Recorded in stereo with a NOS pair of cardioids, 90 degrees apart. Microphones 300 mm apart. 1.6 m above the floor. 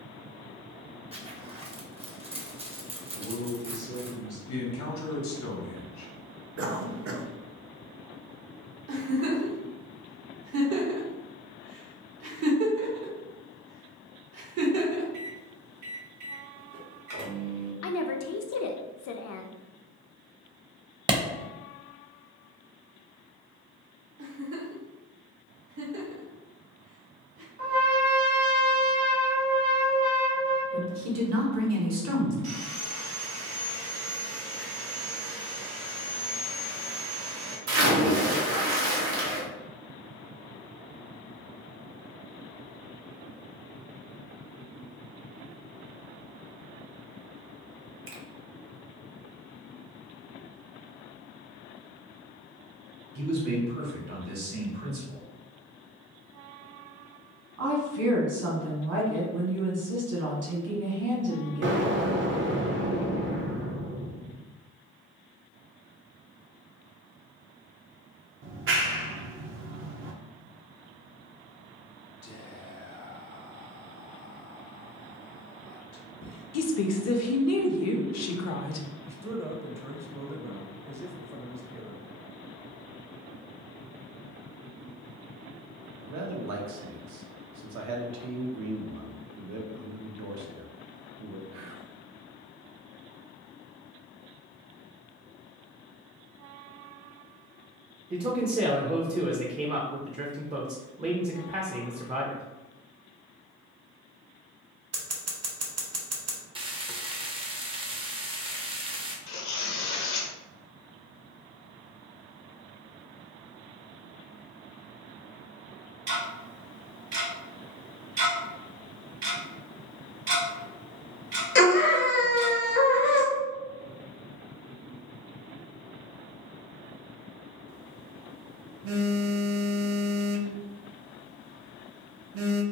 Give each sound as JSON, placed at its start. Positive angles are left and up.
{"t": 1.1, "sound": "a zipper", "azimuth_deg": -20, "distance_m": 0.6}
{"t": 3.1, "sound": "a man speaking", "azimuth_deg": -55, "distance_m": 0.9}
{"t": 4.5, "sound": "a man speaking", "azimuth_deg": 65, "distance_m": 1.1}
{"t": 6.6, "sound": "a cough", "azimuth_deg": -50, "distance_m": 0.6}
{"t": 8.9, "sound": "a giggle", "azimuth_deg": -65, "distance_m": 1.0}
{"t": 15.1, "sound": "a microwave", "azimuth_deg": -70, "distance_m": 0.9}
{"t": 17.8, "sound": "a woman speaking", "azimuth_deg": 60, "distance_m": 0.5}
{"t": 21.1, "sound": "a clap", "azimuth_deg": -15, "distance_m": 0.6}
{"t": 24.2, "sound": "a giggle", "azimuth_deg": -45, "distance_m": 1.0}
{"t": 27.6, "sound": "a trumpet", "azimuth_deg": -50, "distance_m": 1.1}
{"t": 30.7, "sound": "a woman speaking", "azimuth_deg": -60, "distance_m": 1.1}
{"t": 32.4, "sound": "sawing", "azimuth_deg": -50, "distance_m": 0.8}
{"t": 37.7, "sound": "a splash", "azimuth_deg": -55, "distance_m": 1.0}
{"t": 48.1, "sound": "a finger snap", "azimuth_deg": -40, "distance_m": 0.8}
{"t": 53.1, "sound": "a man speaking", "azimuth_deg": -70, "distance_m": 1.3}
{"t": 57.6, "sound": "a woman speaking", "azimuth_deg": -55, "distance_m": 1.4}
{"t": 61.6, "sound": "an explosion", "azimuth_deg": -40, "distance_m": 0.6}
{"t": 68.4, "sound": "a clap", "azimuth_deg": -45, "distance_m": 0.5}
{"t": 72.2, "sound": "whispering", "azimuth_deg": 70, "distance_m": 1.0}
{"t": 76.5, "sound": "a woman speaking", "azimuth_deg": 60, "distance_m": 0.6}
{"t": 79.0, "sound": "a man speaking", "azimuth_deg": -10, "distance_m": 0.6}
{"t": 86.0, "sound": "a man speaking", "azimuth_deg": -70, "distance_m": 0.7}
{"t": 91.5, "sound": "whispering", "azimuth_deg": -65, "distance_m": 0.6}
{"t": 98.1, "sound": "a man speaking", "azimuth_deg": -25, "distance_m": 0.5}
{"t": 104.9, "sound": "scissors", "azimuth_deg": -55, "distance_m": 0.8}
{"t": 106.5, "sound": "frying", "azimuth_deg": -20, "distance_m": 0.5}
{"t": 109.3, "sound": "tearing paper", "azimuth_deg": 60, "distance_m": 0.7}
{"t": 116.1, "sound": "ticking", "azimuth_deg": -60, "distance_m": 1.4}
{"t": 121.5, "sound": "a scream", "azimuth_deg": 40, "distance_m": 0.6}
{"t": 127.7, "sound": "a phone buzzing", "azimuth_deg": -50, "distance_m": 0.5}